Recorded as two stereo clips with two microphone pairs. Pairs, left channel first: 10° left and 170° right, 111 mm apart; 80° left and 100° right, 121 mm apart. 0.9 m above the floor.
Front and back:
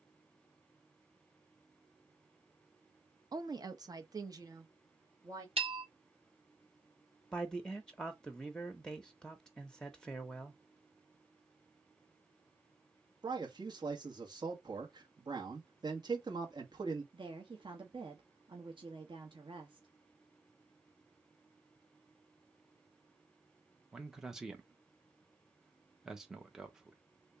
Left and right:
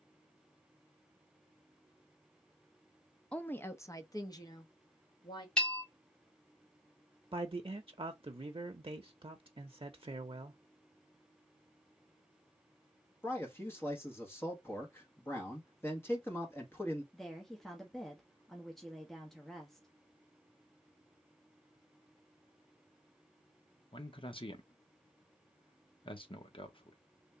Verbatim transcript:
Only outside things, you know. Why? By the edge of the river they stopped and said farewell. Fry a few slices of salt pork, brown, then take them up and put in... There he found a bed, on which he lay down to rest. When could I see him? asked Noah doubtfully.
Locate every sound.
3.3 s a woman speaking: 155° left, 0.6 m; by 5.5 s 130° left, 1.7 m
5.6 s a bell: 160° left, 1.6 m
7.3 s a man speaking: 70° right, 0.6 m
13.2 s a man speaking: 145° left, 1.4 m
17.1 s a woman speaking: 170° left, 0.9 m
23.9 s a man speaking: 100° left, 0.9 m